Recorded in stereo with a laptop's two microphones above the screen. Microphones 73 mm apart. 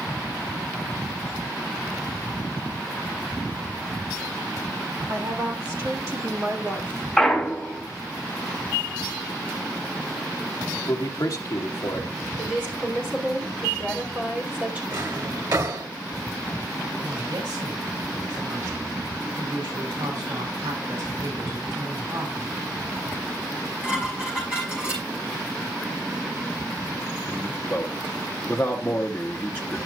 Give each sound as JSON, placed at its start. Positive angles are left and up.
{"t": 5.1, "sound": "a woman speaking", "side_deg": -50, "distance_m": 1.9}
{"t": 7.2, "sound": "a clunk", "side_deg": 5, "distance_m": 1.0}
{"t": 10.9, "sound": "a man speaking", "side_deg": 55, "distance_m": 1.1}
{"t": 12.4, "sound": "a woman speaking", "side_deg": -30, "distance_m": 2.5}
{"t": 14.9, "sound": "a drawer", "side_deg": -55, "distance_m": 1.0}
{"t": 17.0, "sound": "a woman speaking", "side_deg": -80, "distance_m": 3.0}
{"t": 23.8, "sound": "dishes clattering", "side_deg": -25, "distance_m": 4.0}
{"t": 27.7, "sound": "a man speaking", "side_deg": 25, "distance_m": 0.8}